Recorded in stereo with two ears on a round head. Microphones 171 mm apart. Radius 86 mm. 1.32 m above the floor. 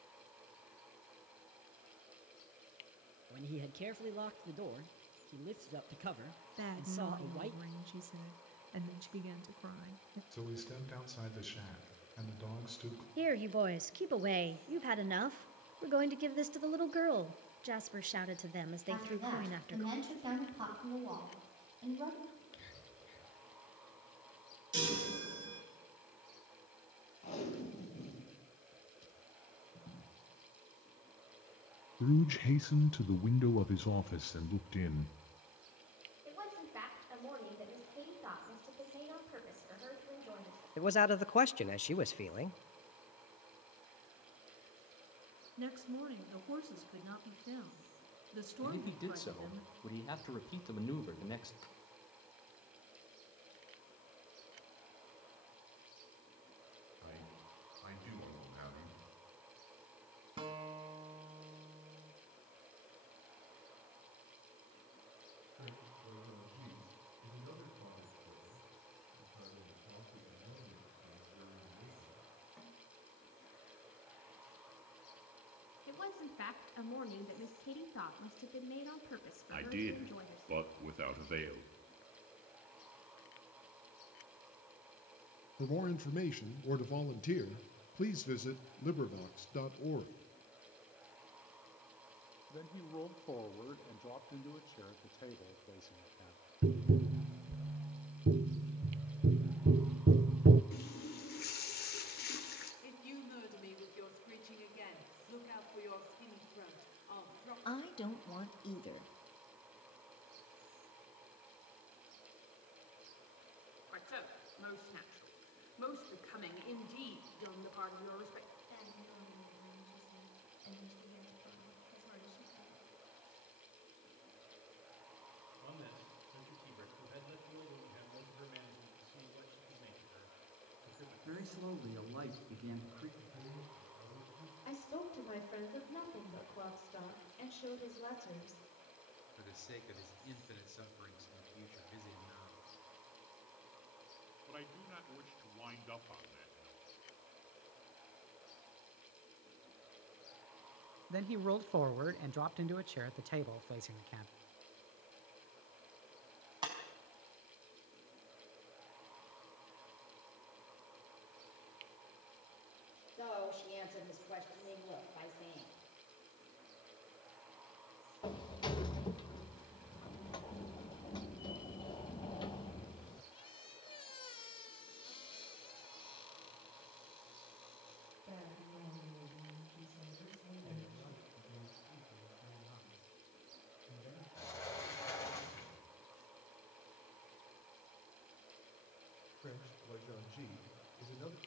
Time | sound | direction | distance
3.3 | a man speaking | 40° right (ahead or behind) | 1.1 m
6.6 | a woman speaking | 70° right (ahead or behind) | 1.2 m
10.3 | a man speaking | centre (ahead or behind) | 4.5 m
13.2 | a woman speaking | 40° right (ahead or behind) | 0.9 m
18.9 | a woman speaking | 25° right (ahead or behind) | 9.5 m
22.3 | whispering | 65° left (ahead or behind) | 3 m
24.7 | a chime | 20° right (ahead or behind) | 8 m
27.2 | tape being pulled | 35° left (ahead or behind) | 6.5 m
32.0 | a man speaking | 60° left (ahead or behind) | 0.7 m
36.2 | a woman speaking | 15° right (ahead or behind) | 6.5 m
40.8 | a man speaking | 35° left (ahead or behind) | 0.6 m
45.6 | a woman speaking | 80° right | 2.5 m
48.6 | a man speaking | 20° left (ahead or behind) | 1.8 m
51.6 | chopping | 25° left (ahead or behind) | 3.5 m
57.0 | a man speaking | 70° right (ahead or behind) | 7 m
60.4 | a guitar | 25° right (ahead or behind) | 1.4 m
65.6 | a man speaking | 75° right (ahead or behind) | 6.5 m
72.6 | a snare drum | centre (ahead or behind) | 5 m
75.9 | a woman speaking | 70° left (ahead or behind) | 2 m
79.5 | a man speaking | 45° right (ahead or behind) | 2 m
85.6 | a man speaking | 40° left (ahead or behind) | 1.0 m
92.5 | a man speaking | 20° left (ahead or behind) | 1.7 m
96.6 | tapping | 50° right (ahead or behind) | 0.7 m
100.7 | a running tap | 50° left (ahead or behind) | 3 m
102.8 | a woman speaking | 45° left (ahead or behind) | 4.5 m
107.7 | a woman speaking | 25° left (ahead or behind) | 1.9 m
113.9 | a woman speaking | 80° left | 4 m
118.7 | a woman speaking | 60° left (ahead or behind) | 7 m
125.6 | a man speaking | 55° right (ahead or behind) | 4.5 m
131.2 | a man speaking | 85° right | 4 m
133.2 | a man speaking | 85° right | 8.5 m
134.7 | a woman speaking | 35° left (ahead or behind) | 5.5 m
139.4 | a man speaking | 60° left (ahead or behind) | 3.5 m
144.5 | a man speaking | 5° right (ahead or behind) | 2.5 m
151.1 | a man speaking | 70° right (ahead or behind) | 0.6 m
156.6 | breaking glass | 25° right (ahead or behind) | 4.5 m
163.2 | a woman speaking | 30° left (ahead or behind) | 4.5 m
168.2 | a sliding door | 25° left (ahead or behind) | 0.7 m
173.3 | a squeak | 25° left (ahead or behind) | 1.5 m
178.3 | a woman speaking | 25° right (ahead or behind) | 6.5 m
180.1 | a man speaking | 30° left (ahead or behind) | 7 m
184.3 | a sliding door | 15° left (ahead or behind) | 4.5 m
189.4 | a man speaking | 20° left (ahead or behind) | 4.5 m